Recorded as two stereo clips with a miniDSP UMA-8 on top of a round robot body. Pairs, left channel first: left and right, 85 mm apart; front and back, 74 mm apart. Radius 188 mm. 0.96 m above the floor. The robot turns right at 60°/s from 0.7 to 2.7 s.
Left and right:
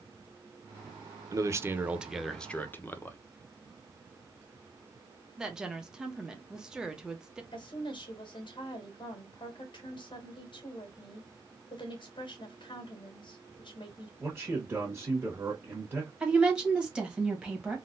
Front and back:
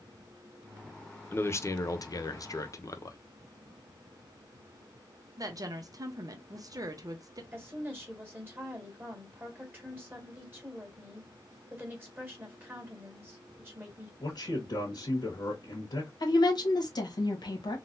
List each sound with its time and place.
1.3 s a man speaking: 55° right, 0.8 m; by 3.2 s 30° left, 0.8 m
5.4 s a woman speaking: 170° right, 1.0 m
7.5 s a woman speaking: 115° left, 1.7 m
14.2 s a man speaking: 25° right, 1.4 m
16.2 s a woman speaking: 10° right, 1.3 m